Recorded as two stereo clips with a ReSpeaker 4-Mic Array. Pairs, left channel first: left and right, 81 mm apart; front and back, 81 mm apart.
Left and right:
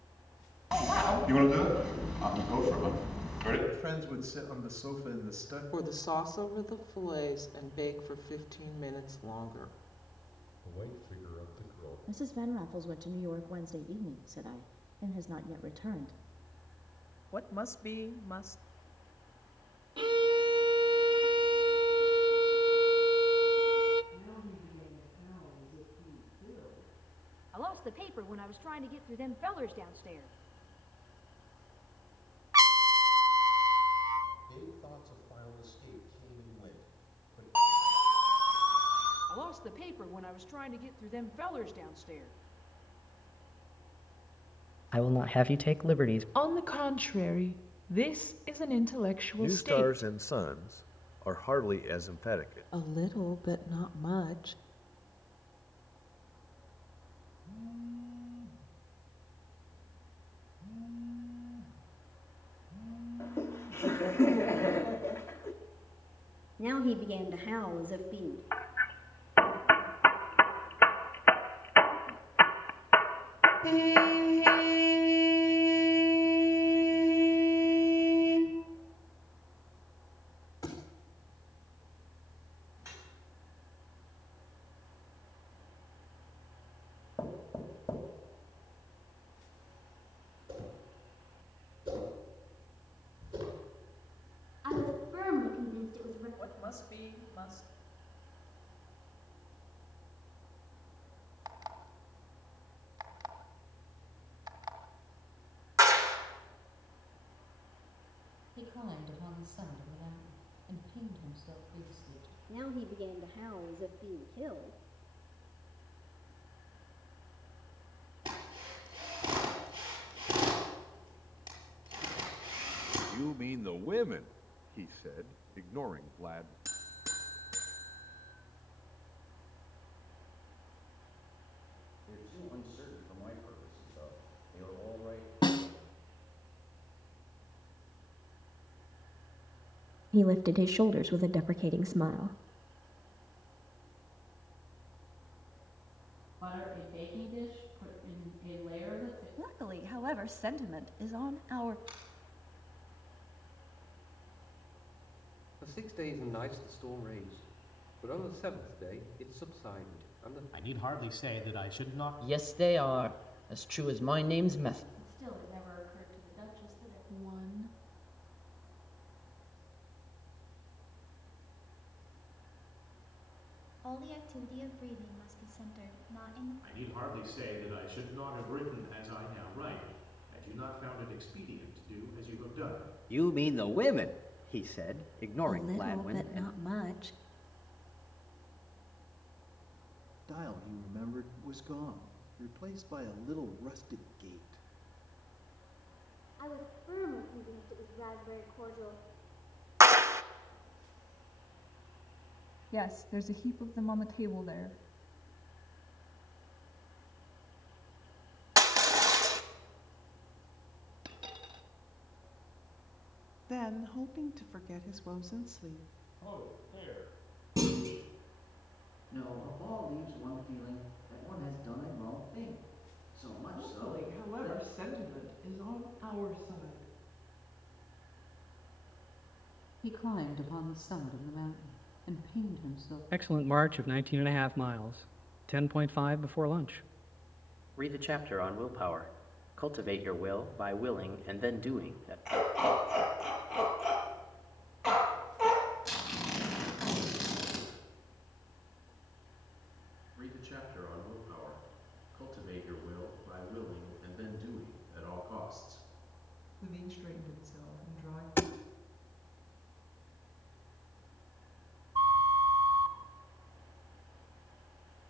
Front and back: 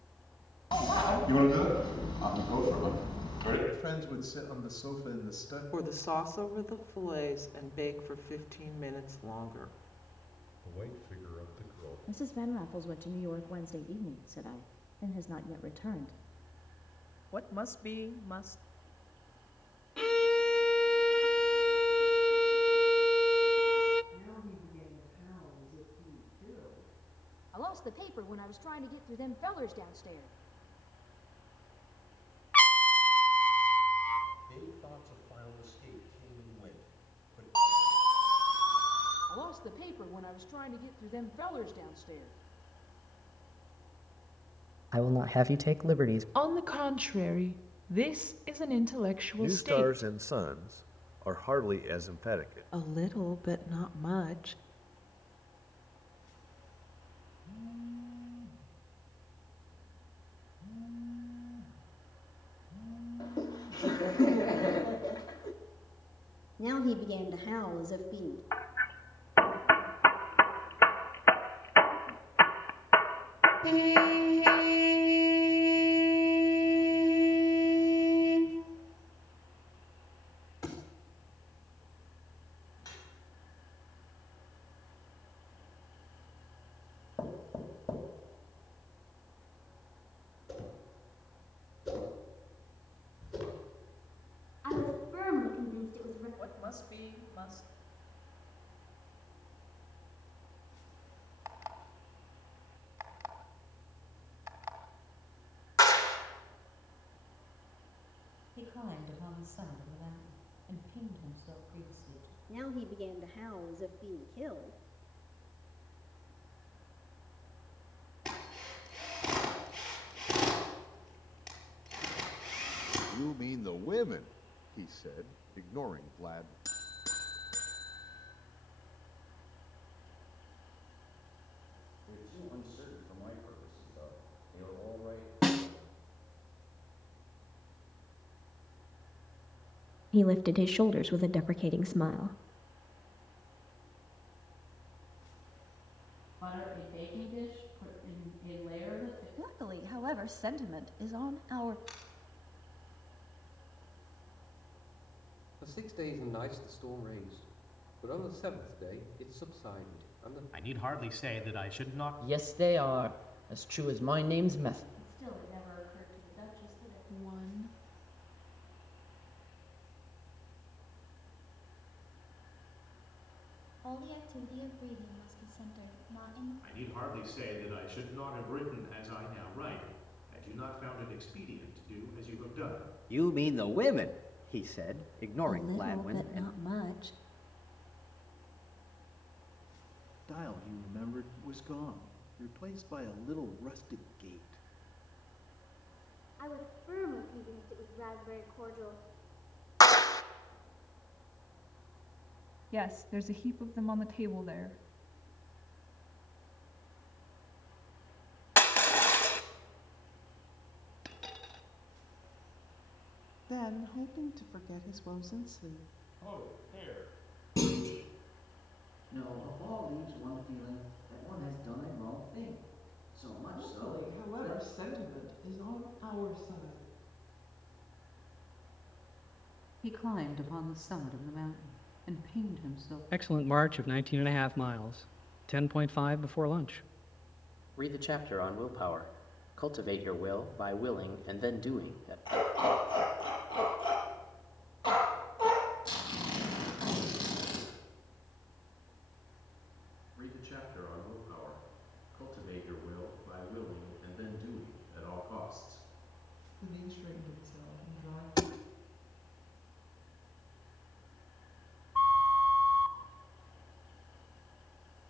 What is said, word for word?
You want to do it? I'm go for it, man. Ready? Friends would sit on the sofa in the study. Pour the sauce over the fillets and bake for fifteen minutes longer. The white figure of the girl. Missus Van Raffles went to New York Wednesday evening, said I, and has not yet returned. What must be, must. I lost the paper when I was trying to get through them fellers downstairs. Vague thoughts of final escape came and went, but I lost the paper when I was trying to get through them fellers downstairs. I will not have you take liberties. On the contrary, this is an intellectual New state. New Stars and Sons are hardly as emphatic. A little, but not much. Now he began to howl as if being. What must be, must. He climbed upon the summit of the mountain and pinned himself grievously. Now he began to howl as if being killed. You mean the women, he said, ignoring Vlad. They're too uncertain for my purposes, though. They are all right. He lifted his shoulders with a deprecating smile. Butter a baking dish, put in a layer of it. Luckily, however, sentiment is on our... For six days and nights the storm raged, but on the seventh day it subsided. And the... I need hardly say that I should not... Yes, they are, as true as my name's Method. Still, it never occurred to the Duchess that at one... All the activity of reading must be centered, not in... I need hardly say that I should not have written as I now write, had you not found it expedient to do as you have done. You mean the women, he said, ignoring Gladwin. But and... not much. The dial, he remembered, was gone, replaced by a little rusted gate. I was firmly convinced it was raspberry cordial. Yes, there's a heap of them on the table there. Then, hoping to forget his woes in sleep. Oh, there. No, a fall leaves one feeling that one has done a wrong thing. So much Hopefully, so. However, sentiment is on our side. He climbed upon the summit of the mountain and pinned himself. Excellent march of nineteen and a half miles. ten point five before lunch. Read the chapter on willpower. Cultivate your will by willing and then doing. Read the chapter on willpower. Cultivate your will by willing and then doing at all costs. Within straightened itself and drawing.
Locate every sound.
0.7 s a bicycle bell: 5° right, 4.5 m
3.7 s a man speaking: 35° right, 4 m
5.7 s a woman speaking: 55° left, 1.6 m
10.6 s a man speaking: 60° left, 2.5 m
12.1 s a woman speaking: 60° right, 1.1 m
17.3 s a woman speaking: 50° left, 0.8 m
20.0 s a violin: 80° right, 0.6 m
24.1 s a woman speaking: 70° left, 6 m
27.5 s a woman speaking: 25° right, 1.3 m
32.5 s a trumpet: 65° right, 0.7 m
34.5 s a man speaking: 60° left, 5 m
37.5 s a siren: 25° right, 5.5 m; by 39.2 s 30° right, 7.5 m
39.3 s a woman speaking: straight ahead, 1.5 m
44.9 s a man speaking: 160° left, 0.6 m
46.4 s a woman speaking: 135° left, 0.9 m
49.4 s a man speaking: 135° left, 0.5 m
52.7 s a woman speaking: 80° left, 0.8 m
57.4 s a phone buzzing: 20° right, 8.5 m
63.2 s laughter: 35° left, 1.5 m
66.6 s a woman speaking: 20° right, 1.9 m
68.5 s hammering: 40° left, 0.9 m
73.6 s a trumpet: 35° left, 2 m
80.6 s a thud: 45° left, 5 m
82.8 s dripping: 40° right, 7 m
87.2 s knocking: 30° left, 3.5 m
90.5 s a whoosh: 90° right, 9.5 m
94.6 s a woman speaking: 60° right, 8 m
96.4 s a woman speaking: 35° left, 4 m
101.5 s an alarm clock: 120° right, 2 m
105.8 s a clap: 40° right, 2.5 m
108.6 s a woman speaking: 115° right, 6 m
112.5 s a woman speaking: 85° right, 1.3 m
118.2 s a drill: 80° right, 7.5 m
123.1 s a man speaking: 30° right, 0.7 m
126.7 s a buzzer: 40° right, 3 m
132.1 s a man speaking: 20° left, 4 m
135.4 s a snare drum: 90° left, 1.3 m
140.1 s a woman speaking: 85° right, 0.6 m
146.4 s a woman speaking: 55° right, 6.5 m
149.4 s a woman speaking: 140° right, 1.1 m
151.9 s a camera shutter: 90° right, 4.5 m
155.6 s a man speaking: 20° left, 2.5 m
160.5 s a man speaking: 75° left, 1.7 m
162.2 s a woman speaking: 155° right, 0.9 m
165.0 s a woman speaking: 50° right, 8 m
167.1 s a woman speaking: 90° right, 1.4 m
173.8 s a woman speaking: 5° left, 4.5 m
176.6 s a man speaking: 75° right, 9.5 m
183.1 s a man speaking: 40° left, 0.9 m
185.5 s a woman speaking: 5° left, 1.9 m
190.3 s a man speaking: 70° right, 1.7 m
196.4 s a woman speaking: 55° left, 2 m
199.8 s a clap: 35° right, 0.6 m
202.7 s a woman speaking: 110° left, 1.0 m
208.6 s crushing: 55° right, 1.1 m
211.1 s a dropped coin: 85° right, 1.7 m
213.5 s a woman speaking: 10° right, 1.7 m
216.2 s a man speaking: 70° left, 5.5 m
217.6 s a clunk: 45° right, 4 m
219.1 s a man speaking: 20° left, 9.5 m
223.6 s a woman speaking: 20° right, 8 m
229.8 s a woman speaking: 85° left, 1.5 m
233.1 s a man speaking: 55° right, 0.5 m
237.8 s a man speaking: 25° right, 1.7 m
242.2 s a dog barking: 10° right, 8 m
245.8 s tearing paper: straight ahead, 6.5 m
250.2 s a man speaking: 50° right, 10 m
256.6 s a woman speaking: straight ahead, 8 m
258.4 s a thud: 30° left, 0.9 m
261.9 s a flute: 100° right, 1.5 m